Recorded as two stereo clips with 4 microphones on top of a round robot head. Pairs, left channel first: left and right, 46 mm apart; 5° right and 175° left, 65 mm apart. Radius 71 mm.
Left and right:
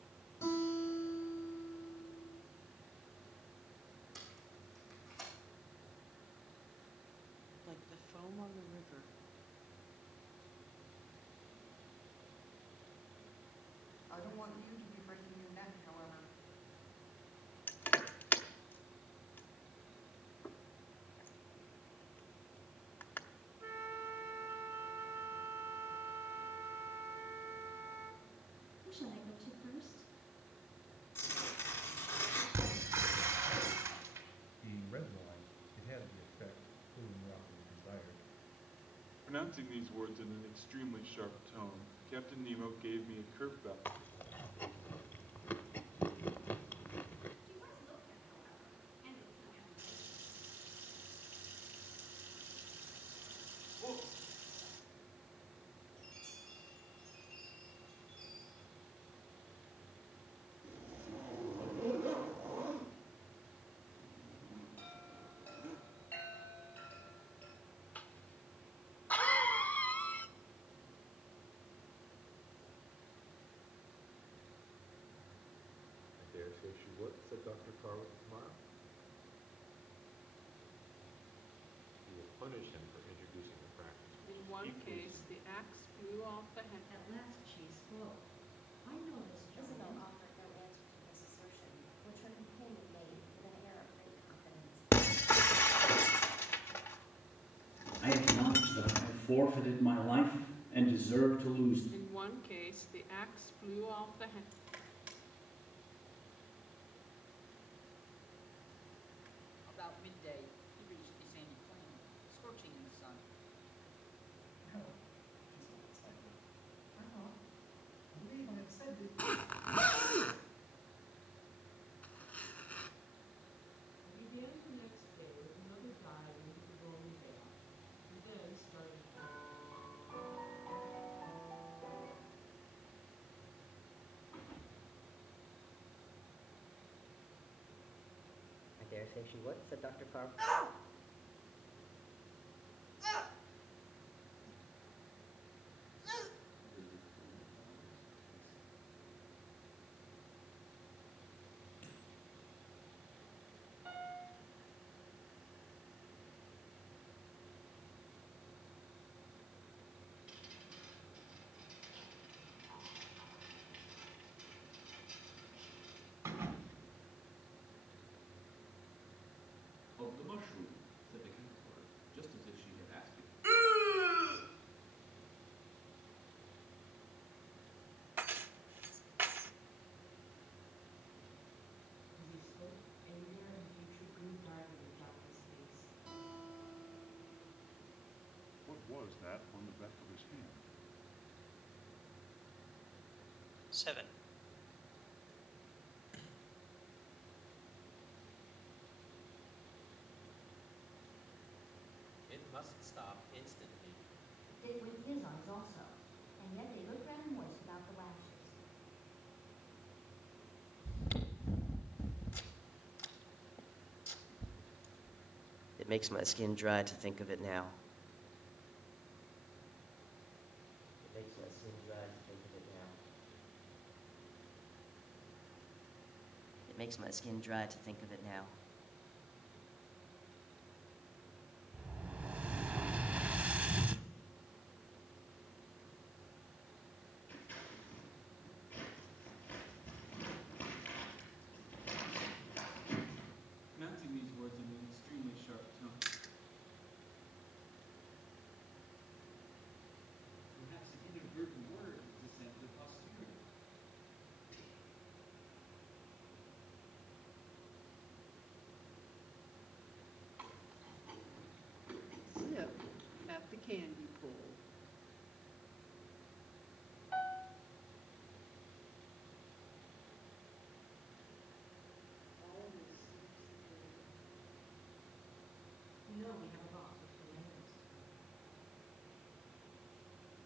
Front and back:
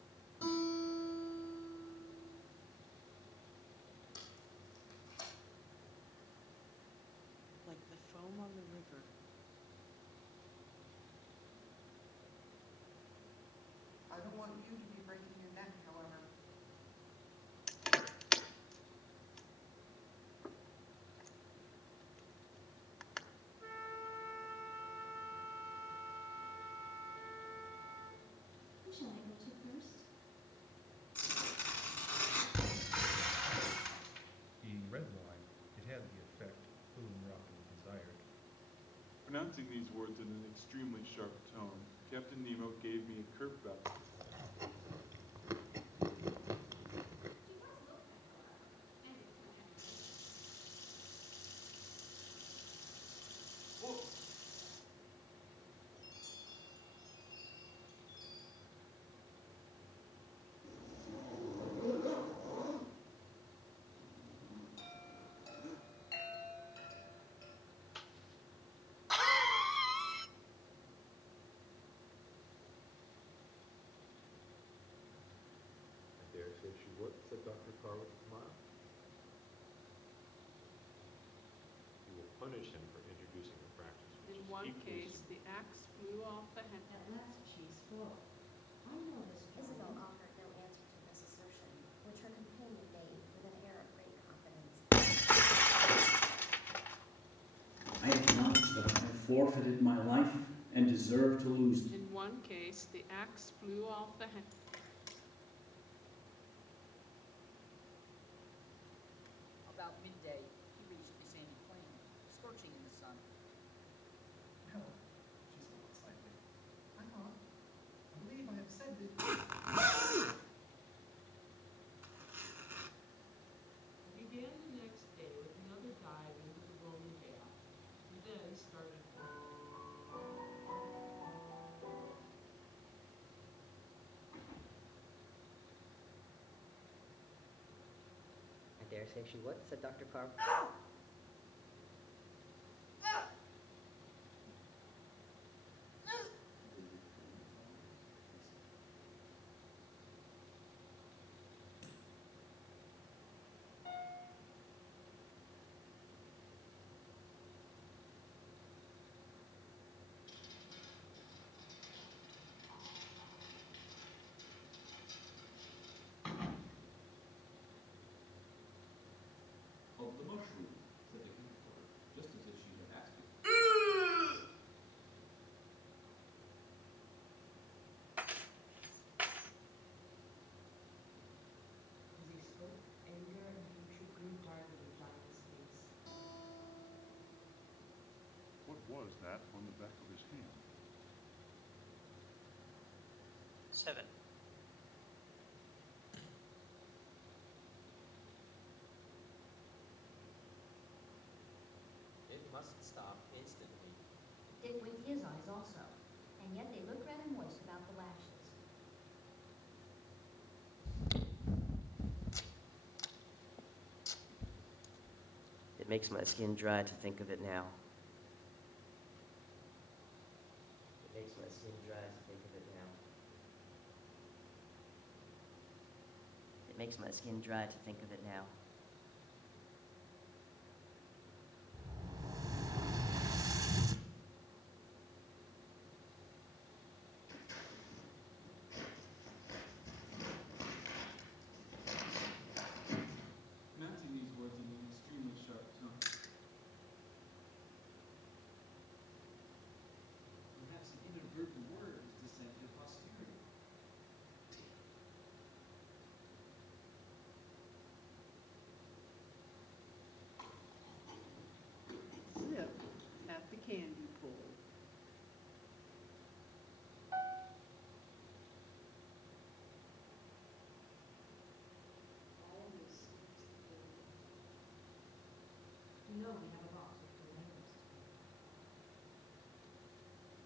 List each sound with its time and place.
0.4 s a guitar: 65° left, 7 m
4.2 s tape being pulled: 5° left, 4.5 m
7.7 s a woman speaking: 115° right, 0.7 m
14.1 s a woman speaking: 55° left, 3.5 m
17.7 s crushing: 75° left, 0.8 m
23.6 s a flute: 115° right, 1.4 m
28.8 s a woman speaking: 5° right, 7 m
31.1 s tearing paper: 60° left, 2.5 m
32.5 s breaking glass: 85° right, 3 m
34.6 s a man speaking: 100° left, 2.5 m
39.3 s a man speaking: 50° right, 1.6 m
43.9 s chewing: 130° left, 0.6 m
47.5 s a woman speaking: 5° left, 7.5 m
49.8 s a running tap: 55° right, 1.9 m
53.8 s a shout: 55° left, 3.5 m
56.0 s a chime: 20° left, 3 m
60.6 s a zipper: 50° right, 3 m
64.8 s a chime: 40° left, 4.5 m
68.0 s a cough: 90° left, 0.9 m
76.2 s a man speaking: 75° right, 1.7 m
82.1 s a man speaking: 85° right, 1.3 m
84.3 s a woman speaking: 55° left, 1.7 m
86.9 s a woman speaking: 10° left, 7 m
89.6 s a woman speaking: 55° left, 2.5 m
94.9 s breaking glass: 60° left, 0.7 m
98.0 s a man speaking: 40° left, 8 m
101.9 s a woman speaking: 70° left, 1.5 m
104.5 s crushing: 35° right, 3 m
109.7 s a man speaking: 40° left, 1.7 m
114.6 s a man speaking: 75° left, 4.5 m
119.2 s a zipper: 125° left, 1.2 m
124.1 s a woman speaking: 90° left, 5 m
129.1 s a piano: 20° right, 7.5 m
134.3 s a thud: 40° left, 9.5 m
138.8 s a man speaking: 105° left, 0.9 m
140.4 s a shout: 20° left, 1.0 m
146.6 s a man speaking: 45° left, 8.5 m
151.8 s a dropped coin: 40° left, 5 m
153.8 s a piano: 35° right, 5 m
160.3 s dripping: 25° right, 3 m
166.2 s a thud: 85° right, 2.5 m
170.0 s a man speaking: 15° right, 4.5 m
173.4 s a scream: 95° right, 2 m
178.2 s keys jangling: 120° right, 0.6 m
182.2 s a woman speaking: 60° left, 5 m
186.1 s a guitar: 25° right, 2.0 m
188.7 s a man speaking: 45° left, 0.9 m
193.7 s a man speaking: straight behind, 0.8 m
196.1 s a dropped coin: 20° right, 7 m
202.3 s a man speaking: 5° left, 2.5 m
204.6 s a woman speaking: 90° left, 2 m
210.8 s chewing: 40° left, 0.7 m
215.8 s a man speaking: 155° right, 0.7 m
221.0 s a man speaking: 75° left, 2.5 m
226.7 s a man speaking: 155° left, 1.1 m
231.7 s an explosion: 145° right, 0.7 m
237.3 s scissors: 40° left, 5.5 m
243.7 s a man speaking: straight ahead, 6.5 m
246.0 s chewing: 15° right, 1.4 m
250.6 s a man speaking: 35° left, 6.5 m
254.5 s whispering: 35° left, 8 m
260.4 s chewing: 35° right, 5 m
262.2 s a woman speaking: 45° right, 1.5 m
267.1 s a piano: 150° left, 0.7 m
272.4 s a woman speaking: 40° left, 9.5 m
276.1 s a woman speaking: 5° left, 6.5 m